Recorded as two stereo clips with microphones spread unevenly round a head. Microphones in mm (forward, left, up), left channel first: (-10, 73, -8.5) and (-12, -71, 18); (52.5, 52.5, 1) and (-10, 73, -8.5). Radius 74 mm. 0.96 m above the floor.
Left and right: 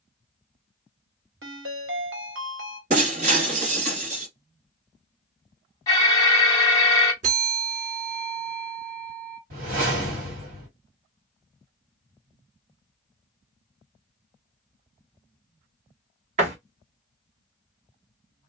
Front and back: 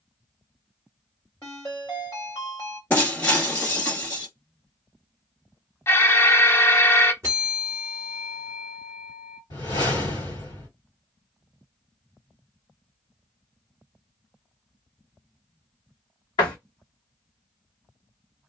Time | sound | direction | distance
1.4 | a ringtone | 85° right | 1.1 m
2.9 | breaking glass | 80° right | 1.5 m
5.9 | an alarm | 30° left | 0.7 m
7.2 | a bell | 125° right | 0.9 m
9.5 | a whoosh | 55° right | 1.6 m
16.4 | a door slam | 50° right | 1.1 m